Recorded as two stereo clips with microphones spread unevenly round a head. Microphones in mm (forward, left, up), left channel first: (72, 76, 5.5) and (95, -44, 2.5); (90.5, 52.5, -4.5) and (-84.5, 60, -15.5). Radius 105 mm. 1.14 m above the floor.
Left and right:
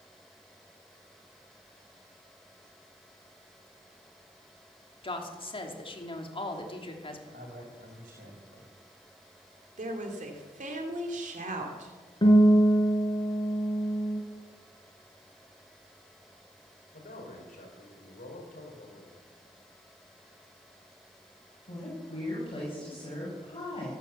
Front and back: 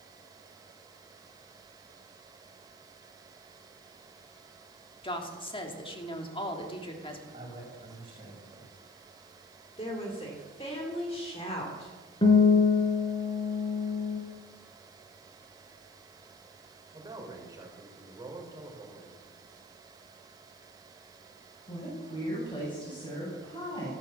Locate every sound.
5.0 s a woman speaking: 60° left, 3 m
7.3 s a man speaking: 115° right, 5.5 m
9.8 s a woman speaking: 70° right, 3 m
12.2 s a guitar: 55° left, 3.5 m
16.9 s a man speaking: 110° left, 5 m
21.7 s a woman speaking: 55° left, 7 m